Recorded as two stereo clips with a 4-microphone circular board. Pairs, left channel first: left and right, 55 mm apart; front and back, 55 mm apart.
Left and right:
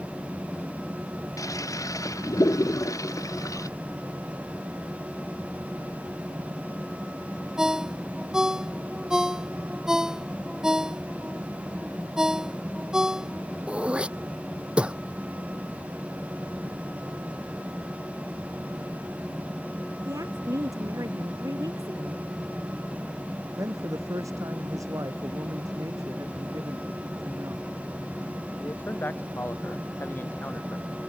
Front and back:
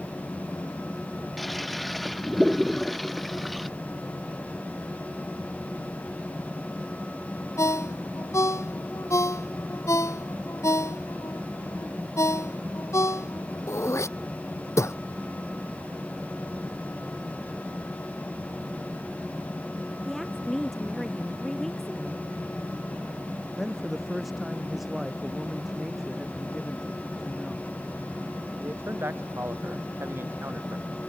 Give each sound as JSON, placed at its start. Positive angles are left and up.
{"t": 1.4, "sound": "a toilet flushing", "azimuth_deg": 90}
{"t": 7.6, "sound": "a ringtone", "azimuth_deg": -10}
{"t": 13.7, "sound": "throat clearing", "azimuth_deg": -20}
{"t": 20.1, "sound": "a woman speaking", "azimuth_deg": -85}
{"t": 23.6, "sound": "a man speaking", "azimuth_deg": -95}
{"t": 28.6, "sound": "a man speaking", "azimuth_deg": 140}